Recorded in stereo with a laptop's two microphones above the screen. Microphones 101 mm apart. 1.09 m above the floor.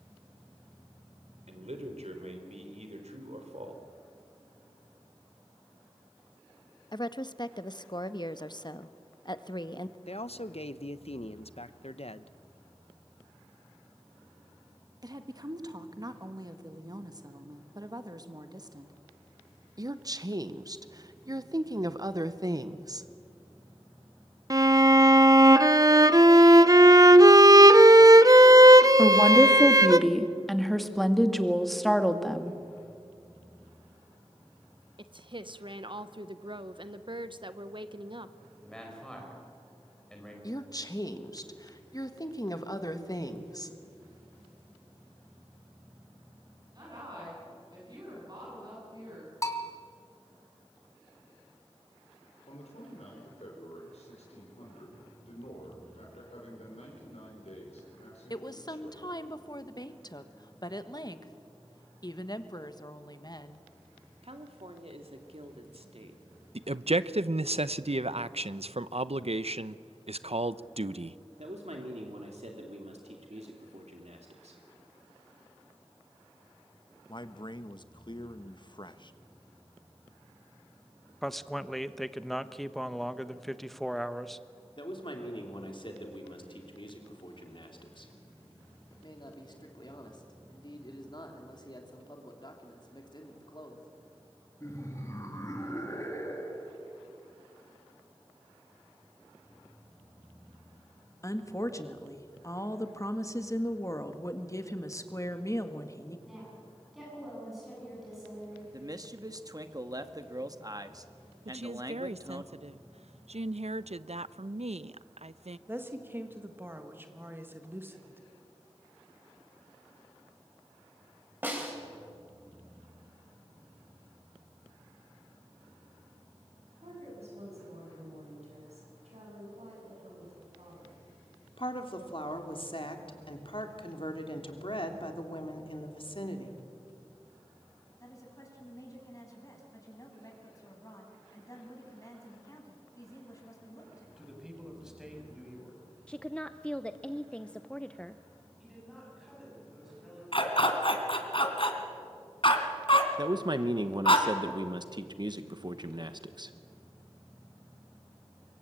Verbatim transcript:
And literature may be either true or false. A retrospect of a score of years or so, at three and... They also gave the Athenians back their dead. It had become the talk not only of the Leona settlement, but of others more distant. You're changed. You're thinking of other things. Her wonderful beauty and her splendid jewels startled them. Its hiss ran all through the grove, and the birds that were wakening up. Mad fire and rain. You're changed. You're thinking of other things. Not I. If you were bottled up here. On the twenty-ninth of February, sixteen hundred, Denora, after having been ninety-nine days to pass. It was some time before the bait took, but at length, even emperors are only men. California is a gilded state. The objective necessity of actions from obligation is called duty. That was my meaning when I said that we must teach music before gymnastics. My brain was clear and refreshed. Consequently, they could not keep on longer than fifty-four hours. That was my meaning when I said that we must teach music before gymnastics. It may not be strictly honest. Indeed, it is not unless he had some public documents mixed in with the clothes. Unfortunately, all the promises in the world wouldn't give him a square meal when he... Now, get below and study your dysentery. The mischievous twinkle left the girl's eyes, but and she the is languid very tone... sensitive. She inherited that from me, I think. Thus he came to the bar which Marius had loosened. Part of the flour was sacked and part converted into bread by the women in the vicinity. That is a question the Major can answer best, but you know the records are abroad and Dunwoody commands in the county. These English must be looked to. To the people of the state of New York. She could not feel that anything supported her. He did not covet those. That was my meaning when I said that we must teach music before gymnastics.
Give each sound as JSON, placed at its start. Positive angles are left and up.
{"t": 1.5, "sound": "a man speaking", "side_deg": -80, "distance_m": 3.0}
{"t": 6.9, "sound": "a woman speaking", "side_deg": 40, "distance_m": 1.0}
{"t": 10.1, "sound": "a man speaking", "side_deg": 70, "distance_m": 0.7}
{"t": 15.0, "sound": "a woman speaking", "side_deg": -35, "distance_m": 1.2}
{"t": 19.8, "sound": "a woman speaking", "side_deg": -35, "distance_m": 0.8}
{"t": 24.5, "sound": "a violin", "side_deg": -35, "distance_m": 0.6}
{"t": 29.0, "sound": "a woman speaking", "side_deg": 0, "distance_m": 2.0}
{"t": 35.0, "sound": "a woman speaking", "side_deg": -50, "distance_m": 1.0}
{"t": 38.6, "sound": "a man speaking", "side_deg": 5, "distance_m": 4.5}
{"t": 40.4, "sound": "a woman speaking", "side_deg": 35, "distance_m": 1.3}
{"t": 46.7, "sound": "a woman speaking", "side_deg": -40, "distance_m": 10.0}
{"t": 49.4, "sound": "a bell", "side_deg": 30, "distance_m": 2.5}
{"t": 52.5, "sound": "a man speaking", "side_deg": 75, "distance_m": 4.5}
{"t": 58.3, "sound": "a woman speaking", "side_deg": 40, "distance_m": 1.5}
{"t": 64.2, "sound": "a woman speaking", "side_deg": -65, "distance_m": 2.5}
{"t": 66.5, "sound": "a man speaking", "side_deg": -70, "distance_m": 0.7}
{"t": 71.4, "sound": "a man speaking", "side_deg": -85, "distance_m": 2.5}
{"t": 77.1, "sound": "a man speaking", "side_deg": 45, "distance_m": 0.9}
{"t": 81.2, "sound": "a man speaking", "side_deg": 0, "distance_m": 1.1}
{"t": 84.8, "sound": "a man speaking", "side_deg": 50, "distance_m": 3.0}
{"t": 88.9, "sound": "a man speaking", "side_deg": 40, "distance_m": 3.0}
{"t": 94.6, "sound": "laughter", "side_deg": 30, "distance_m": 2.5}
{"t": 101.2, "sound": "a woman speaking", "side_deg": 30, "distance_m": 1.8}
{"t": 106.3, "sound": "a woman speaking", "side_deg": -5, "distance_m": 9.5}
{"t": 108.7, "sound": "a man speaking", "side_deg": -35, "distance_m": 1.7}
{"t": 111.5, "sound": "a woman speaking", "side_deg": -75, "distance_m": 0.6}
{"t": 115.7, "sound": "a woman speaking", "side_deg": -20, "distance_m": 1.7}
{"t": 121.4, "sound": "a snare drum", "side_deg": -20, "distance_m": 6.0}
{"t": 126.8, "sound": "a woman speaking", "side_deg": -80, "distance_m": 8.5}
{"t": 131.6, "sound": "a woman speaking", "side_deg": 55, "distance_m": 3.0}
{"t": 138.0, "sound": "a woman speaking", "side_deg": 30, "distance_m": 7.0}
{"t": 144.2, "sound": "a man speaking", "side_deg": -5, "distance_m": 5.5}
{"t": 146.1, "sound": "a woman speaking", "side_deg": 10, "distance_m": 0.5}
{"t": 148.6, "sound": "a woman speaking", "side_deg": -5, "distance_m": 9.5}
{"t": 150.3, "sound": "a dog barking", "side_deg": 55, "distance_m": 2.5}
{"t": 153.2, "sound": "a man speaking", "side_deg": -40, "distance_m": 0.8}